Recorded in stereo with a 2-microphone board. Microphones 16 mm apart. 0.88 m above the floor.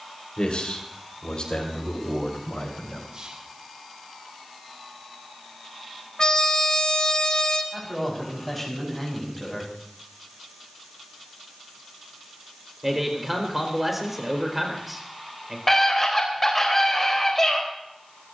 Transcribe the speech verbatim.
This was then the reward of my finesse. After all, her confession meant hanging to her. They they become convalescents and overcomers. And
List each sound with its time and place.
0.4 s a man speaking: 80° left, 4 m; by 3.0 s 60° left (ahead or behind), 5.5 m
3.1 s whispering: 60° right (ahead or behind), 1.8 m
6.2 s a trumpet: 55° left (ahead or behind), 2.5 m
7.7 s a man speaking: centre (ahead or behind), 5 m
12.8 s a man speaking: 10° right (ahead or behind), 4 m
15.7 s a scream: 20° left (ahead or behind), 3.5 m